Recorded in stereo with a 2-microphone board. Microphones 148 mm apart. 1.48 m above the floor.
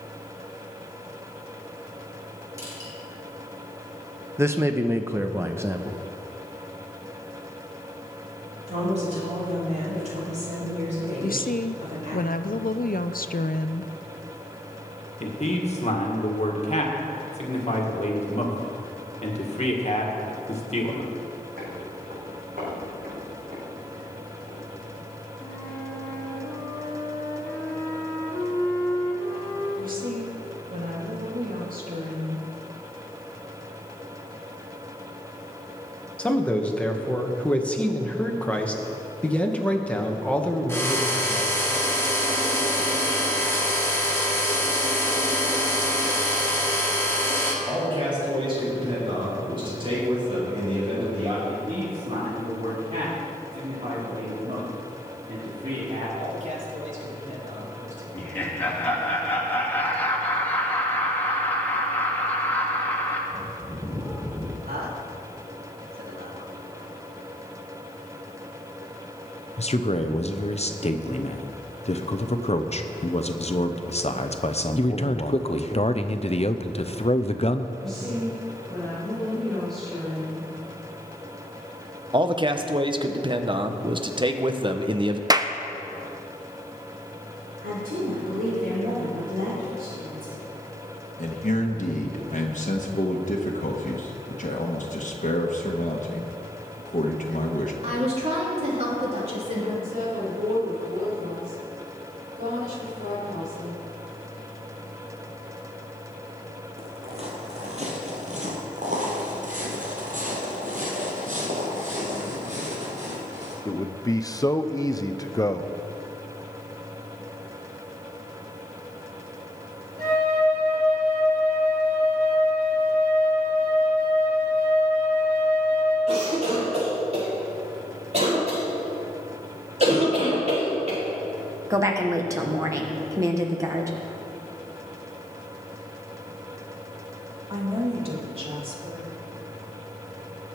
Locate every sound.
2.6 s crushing: 20° right (ahead or behind), 4 m
4.4 s a man speaking: 20° right (ahead or behind), 0.8 m
8.7 s a woman speaking: 50° right (ahead or behind), 5.5 m
11.2 s a woman speaking: 75° left (ahead or behind), 0.5 m
15.2 s a man speaking: 45° left (ahead or behind), 1.9 m
21.6 s footsteps: 70° right (ahead or behind), 4.5 m; by 25.1 s 50° right (ahead or behind), 6 m
25.4 s a flute: 10° left (ahead or behind), 3.5 m
29.8 s a woman speaking: 70° right (ahead or behind), 2.5 m
36.2 s a man speaking: 10° left (ahead or behind), 1.3 m
40.7 s a drill: 15° left (ahead or behind), 1.8 m
47.6 s a man speaking: 35° right (ahead or behind), 5.5 m
51.5 s a man speaking: 45° right (ahead or behind), 4 m
56.2 s a man speaking: 55° right (ahead or behind), 3.5 m
58.1 s laughter: 10° left (ahead or behind), 2.5 m
63.3 s a bird: 10° right (ahead or behind), 3.5 m
64.7 s a man speaking: 85° right, 2.5 m
69.6 s a man speaking: 45° left (ahead or behind), 0.8 m
74.8 s a man speaking: 45° left (ahead or behind), 0.6 m
77.8 s a woman speaking: centre (ahead or behind), 4 m
82.1 s a man speaking: 30° right (ahead or behind), 0.8 m
85.3 s a clap: 25° right (ahead or behind), 0.6 m
87.6 s a woman speaking: 80° right, 4.5 m
91.2 s a man speaking: 55° left (ahead or behind), 1.3 m
97.8 s a woman speaking: 45° right (ahead or behind), 3.5 m
99.8 s a woman speaking: 70° right (ahead or behind), 4 m
106.8 s footsteps: 45° right (ahead or behind), 3 m; by 113.5 s 50° right (ahead or behind), 4 m
113.7 s a man speaking: 25° left (ahead or behind), 0.6 m
120.0 s a flute: 75° right (ahead or behind), 5 m
126.1 s a cough: 45° right (ahead or behind), 4.5 m
131.7 s a woman speaking: 20° right (ahead or behind), 1.4 m
137.5 s a woman speaking: 40° right (ahead or behind), 2.5 m